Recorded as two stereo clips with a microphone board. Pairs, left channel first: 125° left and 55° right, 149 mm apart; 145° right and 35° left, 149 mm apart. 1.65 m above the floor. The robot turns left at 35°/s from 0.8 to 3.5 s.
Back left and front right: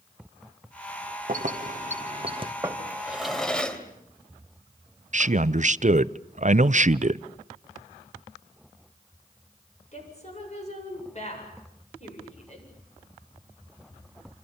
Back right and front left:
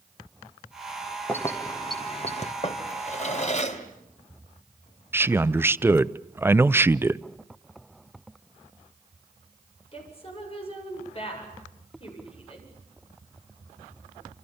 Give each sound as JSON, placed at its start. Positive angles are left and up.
{"t": 1.3, "sound": "keys jangling", "azimuth_deg": -70, "distance_m": 1.5}
{"t": 2.6, "sound": "a drawer", "azimuth_deg": -120, "distance_m": 2.0}
{"t": 5.1, "sound": "a man speaking", "azimuth_deg": -35, "distance_m": 0.6}
{"t": 9.9, "sound": "a woman speaking", "azimuth_deg": 165, "distance_m": 8.0}